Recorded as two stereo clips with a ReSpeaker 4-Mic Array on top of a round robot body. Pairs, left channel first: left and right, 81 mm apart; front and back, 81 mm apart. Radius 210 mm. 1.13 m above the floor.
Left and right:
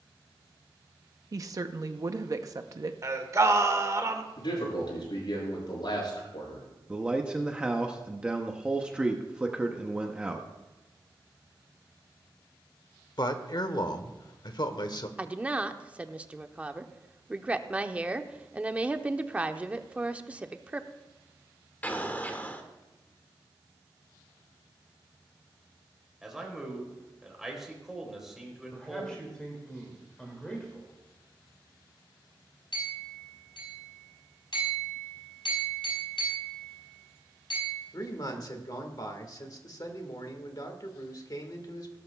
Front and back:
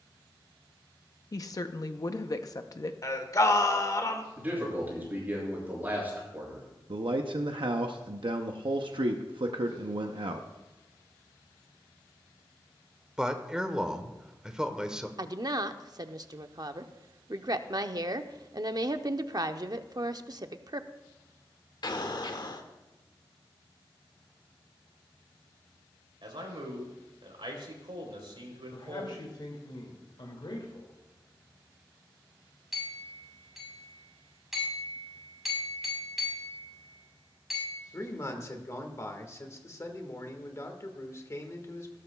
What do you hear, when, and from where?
1.3 s a woman speaking: 45° right, 0.8 m
3.0 s singing: 45° right, 1.5 m
4.4 s a man speaking: 115° left, 7 m
6.9 s a man speaking: 165° right, 0.8 m
13.2 s a man speaking: 100° left, 1.2 m
15.2 s a woman speaking: 160° right, 0.9 m
21.8 s an explosion: 20° left, 1.3 m
26.2 s a man speaking: 175° right, 3.5 m
28.7 s a man speaking: 10° left, 2.5 m
32.7 s a clink: 95° left, 6.5 m
37.9 s a man speaking: 50° left, 1.8 m